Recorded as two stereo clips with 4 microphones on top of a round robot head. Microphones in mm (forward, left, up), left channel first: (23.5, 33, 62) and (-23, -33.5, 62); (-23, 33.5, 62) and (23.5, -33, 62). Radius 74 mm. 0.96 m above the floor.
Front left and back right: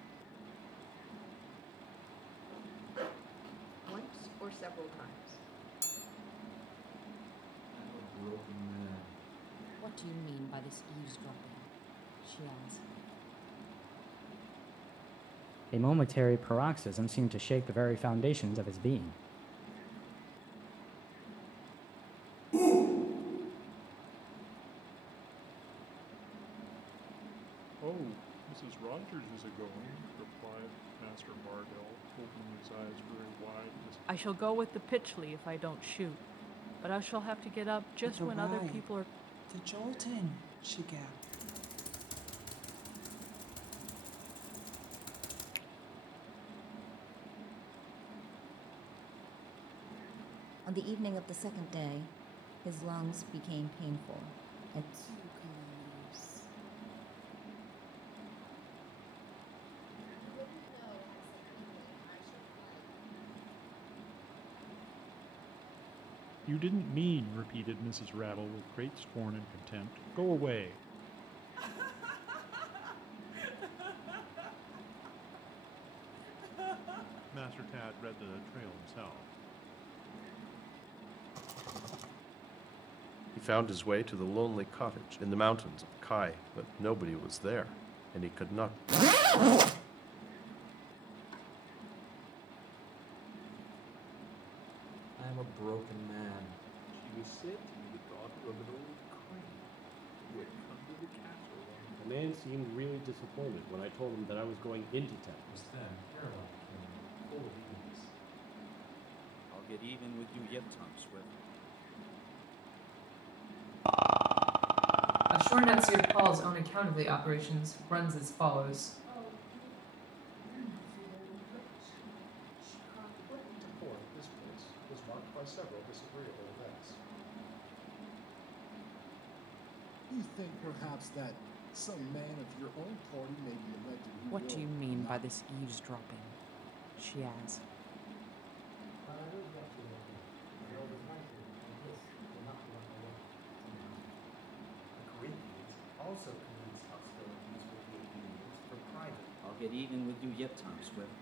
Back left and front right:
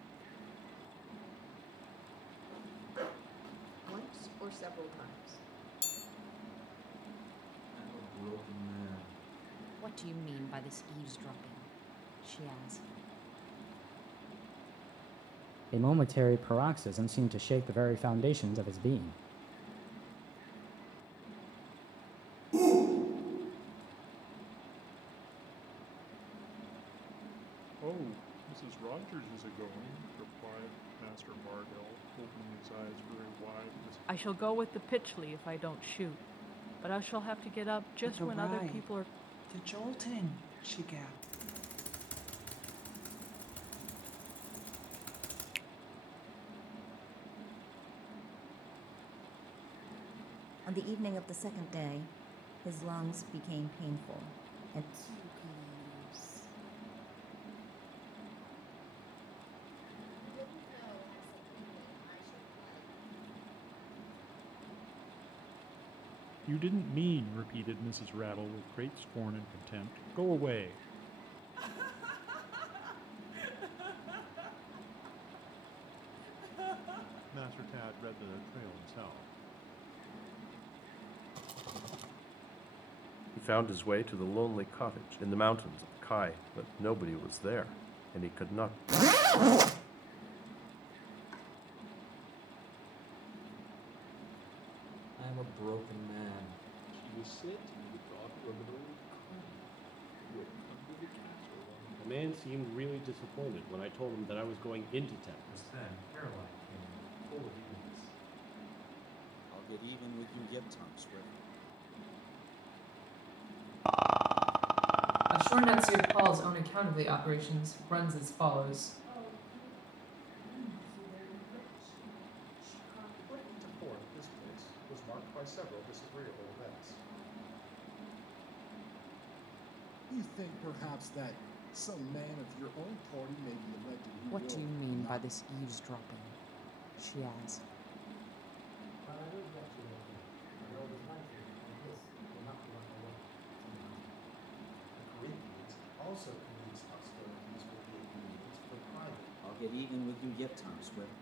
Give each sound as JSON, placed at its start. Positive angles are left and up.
{"t": 2.5, "sound": "a zipper", "azimuth_deg": -100, "distance_m": 5.0}
{"t": 3.9, "sound": "a woman speaking", "azimuth_deg": -20, "distance_m": 3.0}
{"t": 5.8, "sound": "a chime", "azimuth_deg": 115, "distance_m": 0.7}
{"t": 7.7, "sound": "a man speaking", "azimuth_deg": -110, "distance_m": 9.0}
{"t": 9.8, "sound": "a woman speaking", "azimuth_deg": 45, "distance_m": 1.2}
{"t": 15.7, "sound": "a man speaking", "azimuth_deg": -25, "distance_m": 0.5}
{"t": 22.5, "sound": "a shout", "azimuth_deg": -5, "distance_m": 1.8}
{"t": 27.8, "sound": "a man speaking", "azimuth_deg": -95, "distance_m": 1.2}
{"t": 34.1, "sound": "a woman speaking", "azimuth_deg": 180, "distance_m": 0.5}
{"t": 38.0, "sound": "a woman speaking", "azimuth_deg": -160, "distance_m": 1.7}
{"t": 41.2, "sound": "typing on a keyboard", "azimuth_deg": 55, "distance_m": 3.0}
{"t": 45.5, "sound": "a finger snap", "azimuth_deg": 35, "distance_m": 0.5}
{"t": 50.6, "sound": "a woman speaking", "azimuth_deg": -115, "distance_m": 0.9}
{"t": 54.9, "sound": "a woman speaking", "azimuth_deg": -90, "distance_m": 1.6}
{"t": 60.2, "sound": "a woman speaking", "azimuth_deg": 90, "distance_m": 5.5}
{"t": 66.5, "sound": "a man speaking", "azimuth_deg": -75, "distance_m": 0.6}
{"t": 71.6, "sound": "laughter", "azimuth_deg": -90, "distance_m": 3.5}
{"t": 77.3, "sound": "a man speaking", "azimuth_deg": -40, "distance_m": 0.8}
{"t": 81.3, "sound": "a rattle", "azimuth_deg": -70, "distance_m": 1.5}
{"t": 83.4, "sound": "a man speaking", "azimuth_deg": 145, "distance_m": 0.8}
{"t": 88.9, "sound": "a zipper", "azimuth_deg": -100, "distance_m": 1.0}
{"t": 91.3, "sound": "chopping", "azimuth_deg": 70, "distance_m": 3.0}
{"t": 95.2, "sound": "a man speaking", "azimuth_deg": -75, "distance_m": 3.0}
{"t": 96.9, "sound": "a man speaking", "azimuth_deg": 120, "distance_m": 2.0}
{"t": 102.0, "sound": "a man speaking", "azimuth_deg": -135, "distance_m": 1.1}
{"t": 105.5, "sound": "a man speaking", "azimuth_deg": 65, "distance_m": 8.5}
{"t": 109.5, "sound": "a man speaking", "azimuth_deg": 120, "distance_m": 1.0}
{"t": 113.8, "sound": "a rattle", "azimuth_deg": -140, "distance_m": 0.5}
{"t": 115.3, "sound": "a woman speaking", "azimuth_deg": -85, "distance_m": 5.0}
{"t": 119.1, "sound": "a woman speaking", "azimuth_deg": -95, "distance_m": 6.5}
{"t": 123.2, "sound": "a man speaking", "azimuth_deg": 75, "distance_m": 4.0}
{"t": 130.1, "sound": "a man speaking", "azimuth_deg": 90, "distance_m": 1.9}
{"t": 134.3, "sound": "a woman speaking", "azimuth_deg": 170, "distance_m": 0.6}
{"t": 139.1, "sound": "a man speaking", "azimuth_deg": 85, "distance_m": 9.5}
{"t": 145.0, "sound": "a man speaking", "azimuth_deg": 120, "distance_m": 6.0}
{"t": 149.4, "sound": "a man speaking", "azimuth_deg": 165, "distance_m": 1.6}